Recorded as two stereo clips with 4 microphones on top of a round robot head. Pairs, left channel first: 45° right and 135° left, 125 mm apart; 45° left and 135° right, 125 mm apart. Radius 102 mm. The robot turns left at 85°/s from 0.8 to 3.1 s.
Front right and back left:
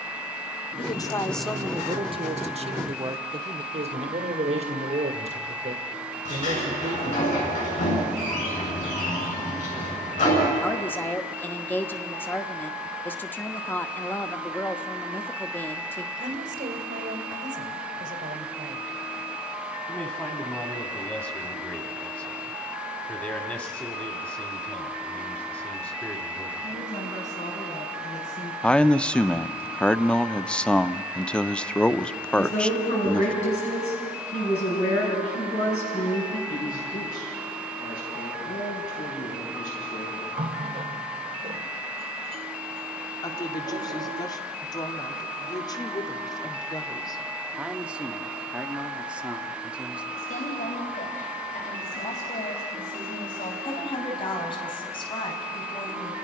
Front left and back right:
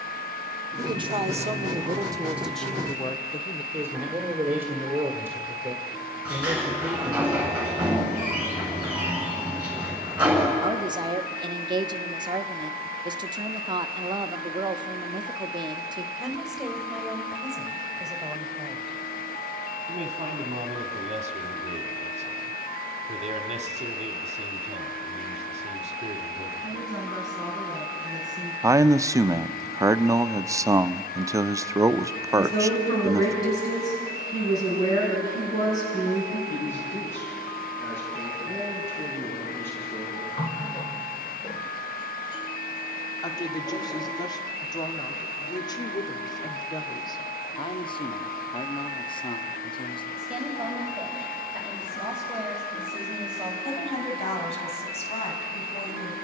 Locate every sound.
0.8 s a woman speaking: 80° right, 1.5 m; by 3.6 s 85° left, 1.5 m
3.7 s a man speaking: 155° left, 1.7 m
6.2 s a sliding door: 55° right, 8.5 m
10.6 s a woman speaking: 110° right, 1.1 m
16.1 s a woman speaking: 140° left, 2.5 m
19.9 s a man speaking: 120° right, 1.5 m
26.6 s a woman speaking: 20° right, 6.5 m
28.6 s a man speaking: 115° right, 0.7 m
32.4 s a woman speaking: 15° right, 5 m
36.5 s a man speaking: 30° right, 7.5 m
40.4 s a running tap: 95° left, 1.6 m
43.2 s a woman speaking: straight ahead, 1.7 m
47.6 s a man speaking: 60° left, 1.3 m
50.2 s a woman speaking: 55° right, 3.5 m
53.6 s a woman speaking: 5° left, 4 m